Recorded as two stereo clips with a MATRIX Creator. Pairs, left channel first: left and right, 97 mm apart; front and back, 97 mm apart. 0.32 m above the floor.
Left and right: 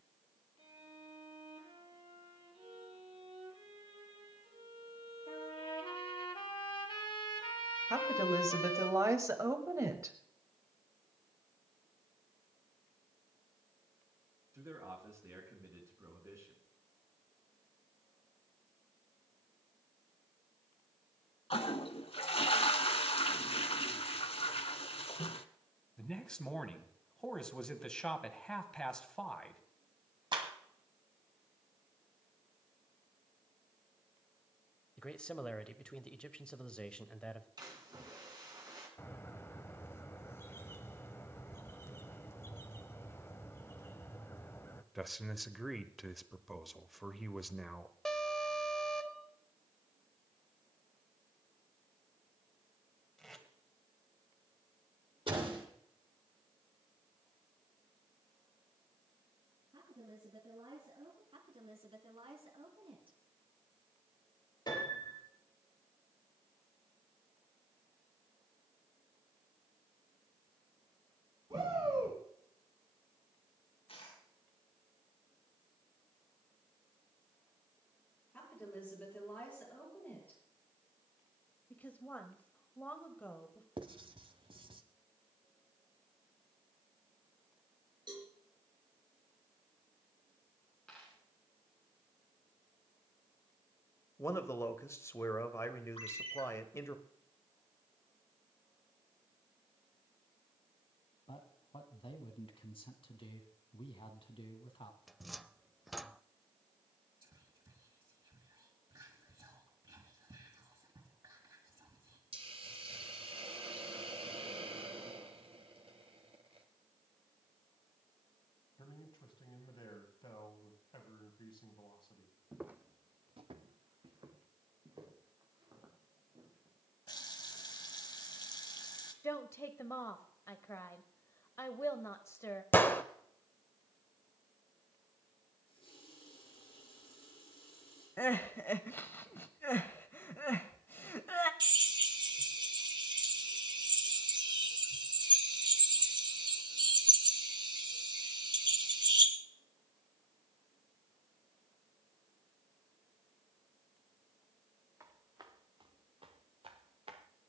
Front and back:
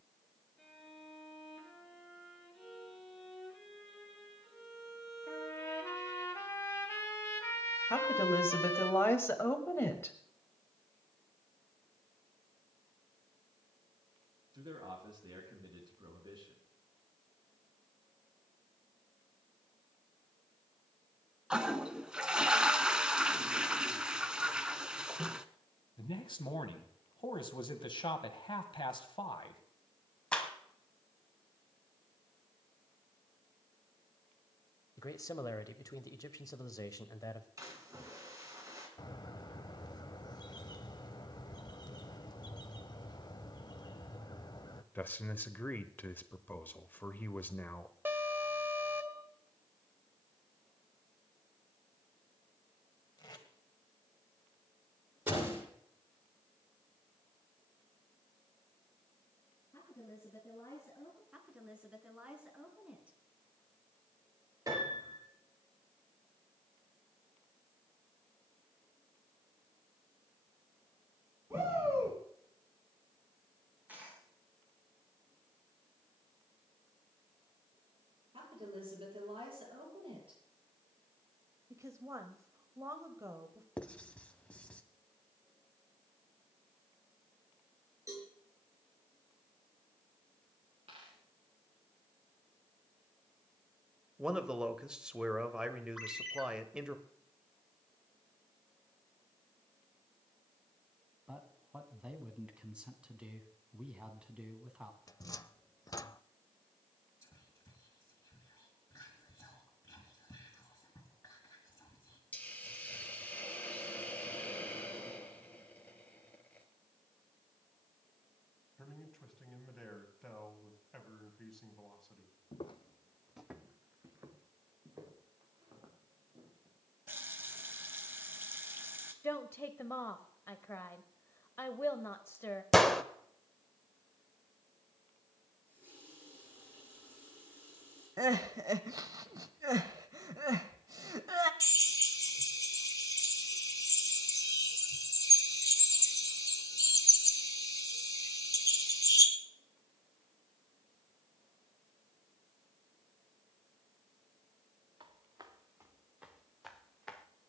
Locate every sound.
0.6 s a violin: 85° right, 3.5 m
5.3 s a trumpet: 60° left, 2.5 m
7.9 s a woman speaking: 50° right, 1.8 m
14.5 s a man speaking: 145° right, 4 m
21.5 s a toilet flushing: 100° left, 0.8 m
26.0 s a man speaking: 10° left, 1.6 m
30.3 s a clap: 80° right, 2 m
35.0 s a man speaking: 15° left, 1.0 m
37.6 s a splash: 130° right, 3.5 m
39.0 s a bird: 30° left, 0.7 m
45.0 s a man speaking: straight ahead, 0.9 m
48.0 s an alarm: 165° left, 1.1 m
53.2 s tape being pulled: straight ahead, 1.8 m
55.3 s a door slam: 115° right, 9.5 m
59.7 s a woman speaking: 50° right, 5.5 m
61.3 s a woman speaking: 105° right, 3.5 m
64.7 s a piano: 130° left, 6.5 m
71.5 s a shout: 125° right, 3 m
73.9 s a dropped coin: 110° left, 7 m
78.3 s a woman speaking: 160° left, 8.5 m
81.7 s a woman speaking: 150° left, 1.5 m
83.8 s writing: 75° right, 1.0 m
88.1 s a cowbell: 125° right, 5 m
90.9 s a dropped coin: 170° left, 6.5 m
94.2 s a man speaking: 110° left, 1.2 m
96.0 s a ringtone: 95° left, 2.5 m
101.3 s a man speaking: 100° left, 2 m
105.1 s a cupboard door: straight ahead, 0.5 m
107.2 s whispering: 60° right, 4.5 m
112.3 s a hiss: 75° right, 2 m
118.8 s a man speaking: 85° left, 2.5 m
122.5 s footsteps: 5° right, 0.9 m; by 126.8 s 135° right, 5 m
127.1 s a running tap: 120° left, 1.1 m
129.2 s a woman speaking: 50° left, 1.0 m
132.7 s a gunshot: 80° left, 0.8 m
135.7 s a running tap: 115° left, 9 m
138.2 s crying: 150° left, 0.8 m
141.6 s a drill: 50° right, 1.5 m
155.0 s footsteps: 145° right, 1.4 m; by 157.3 s 75° right, 1.8 m